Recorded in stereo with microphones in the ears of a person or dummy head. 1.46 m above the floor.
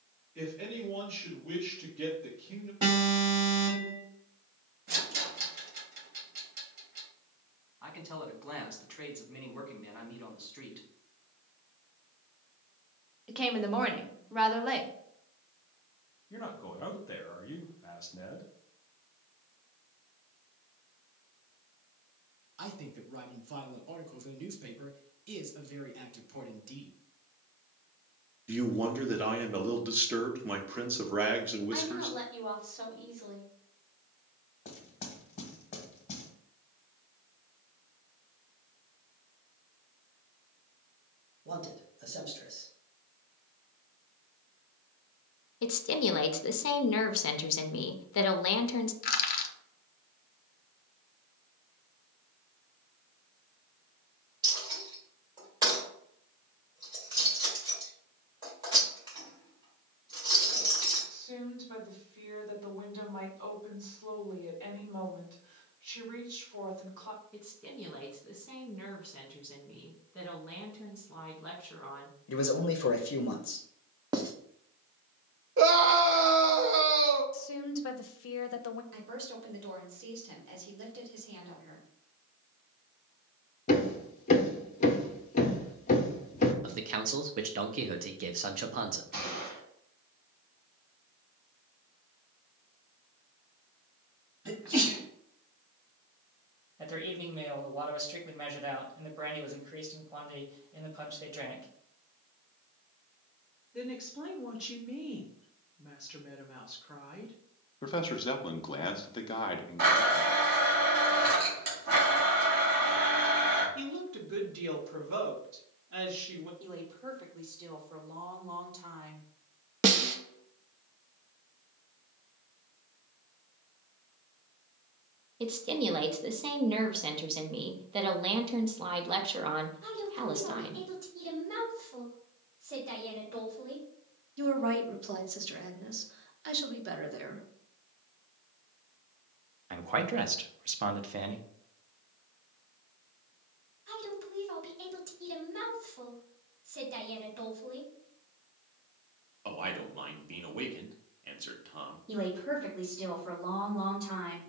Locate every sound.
0.3 s a man speaking: 15° right (ahead or behind), 2.5 m
2.8 s an alarm: 25° right (ahead or behind), 2.5 m
4.9 s a rattle: 55° right (ahead or behind), 1.0 m
7.8 s a man speaking: 10° right (ahead or behind), 1.5 m
13.3 s a woman speaking: 5° right (ahead or behind), 0.8 m
16.3 s a man speaking: 15° left (ahead or behind), 0.9 m
22.6 s a man speaking: 80° right, 1.3 m
28.5 s a man speaking: 10° right (ahead or behind), 0.8 m
31.7 s a woman speaking: 45° right (ahead or behind), 2.5 m
34.6 s knocking: 40° left (ahead or behind), 1.1 m
41.5 s a man speaking: 55° right (ahead or behind), 2 m
45.6 s a woman speaking: 75° left (ahead or behind), 0.5 m
49.0 s crushing: 50° left (ahead or behind), 0.7 m
54.4 s a dropped coin: 25° right (ahead or behind), 1.8 m
61.1 s a woman speaking: 45° right (ahead or behind), 2.5 m
67.3 s a woman speaking: 10° right (ahead or behind), 1.6 m
72.3 s a man speaking: 65° left (ahead or behind), 0.5 m
74.1 s writing: 20° right (ahead or behind), 0.5 m
75.6 s a scream: 60° right (ahead or behind), 0.7 m
77.3 s a woman speaking: 65° left (ahead or behind), 0.5 m
78.9 s a woman speaking: 65° right (ahead or behind), 1.5 m
83.7 s hammering: 40° left (ahead or behind), 0.7 m
86.6 s a man speaking: 50° right (ahead or behind), 0.5 m
89.1 s a gunshot: 50° right (ahead or behind), 2.5 m
94.5 s a sneeze: 25° right (ahead or behind), 2.5 m
96.8 s a man speaking: 20° right (ahead or behind), 1.5 m
103.7 s a woman speaking: 5° right (ahead or behind), 0.8 m
107.8 s a man speaking: 25° left (ahead or behind), 0.6 m
109.8 s a blender: 55° right (ahead or behind), 2.5 m
113.8 s a woman speaking: 70° right (ahead or behind), 1.1 m
116.6 s a woman speaking: 25° right (ahead or behind), 1.1 m
119.8 s a snare drum: 40° right (ahead or behind), 0.7 m
125.4 s a woman speaking: 30° right (ahead or behind), 0.7 m
129.8 s a woman speaking: 35° right (ahead or behind), 2.5 m
134.4 s a woman speaking: 60° right (ahead or behind), 0.9 m
139.7 s a man speaking: 45° right (ahead or behind), 0.5 m
143.9 s a woman speaking: 65° right (ahead or behind), 1.8 m
149.4 s a man speaking: 45° right (ahead or behind), 0.8 m
152.1 s a woman speaking: 20° right (ahead or behind), 2.5 m